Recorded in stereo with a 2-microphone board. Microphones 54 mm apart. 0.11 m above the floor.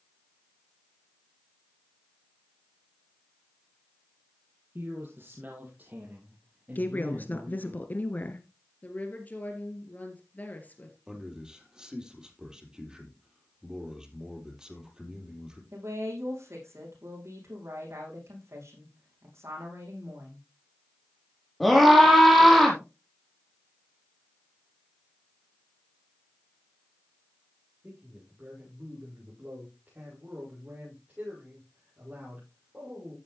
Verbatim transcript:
Here was the smell of tanning. And Gabriel was not visible anywhere. The River Jordan runs very swift. Under this ceaseless persecution, Laura's morbid self-communing was... Re- the way you'll fix it will be to write out a confession exonerating Moyne. Ah! Thinking that the bear had moved under the blow, Tad whirled and ran tittering aloud. Oh!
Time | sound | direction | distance
4.8 | a man speaking | 45° right (ahead or behind) | 3 m
6.8 | a woman speaking | 40° left (ahead or behind) | 1.3 m
8.8 | a woman speaking | 35° left (ahead or behind) | 2 m
11.1 | a man speaking | 15° right (ahead or behind) | 3.5 m
15.7 | a woman speaking | 70° right (ahead or behind) | 5.5 m
21.6 | a scream | 5° left (ahead or behind) | 4 m
27.8 | a man speaking | 30° right (ahead or behind) | 7.5 m